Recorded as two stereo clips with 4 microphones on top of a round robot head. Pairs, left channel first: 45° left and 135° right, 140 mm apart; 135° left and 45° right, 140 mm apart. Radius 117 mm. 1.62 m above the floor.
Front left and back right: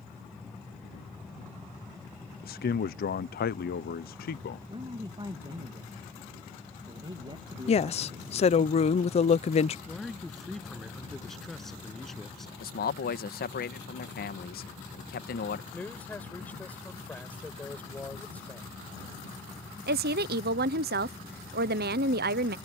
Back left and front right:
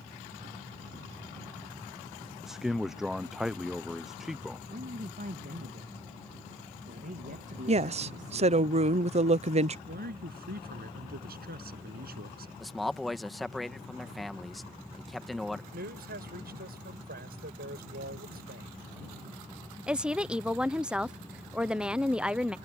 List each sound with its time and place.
2.4 s a man speaking: 40° left
4.7 s a man speaking: 75° right
7.7 s a woman speaking: straight ahead
9.9 s a man speaking: 45° right
12.6 s a man speaking: 45° left
15.7 s a man speaking: 35° right
19.9 s a woman speaking: 130° right